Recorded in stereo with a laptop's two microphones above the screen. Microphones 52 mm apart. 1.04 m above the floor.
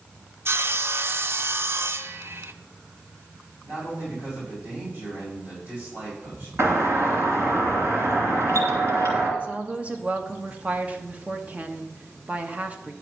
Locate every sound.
0.5 s sawing: 50° right (ahead or behind), 0.5 m
3.6 s a man speaking: 15° right (ahead or behind), 5.5 m
6.6 s a doorbell: 65° right (ahead or behind), 3 m
9.4 s a woman speaking: 25° right (ahead or behind), 1.5 m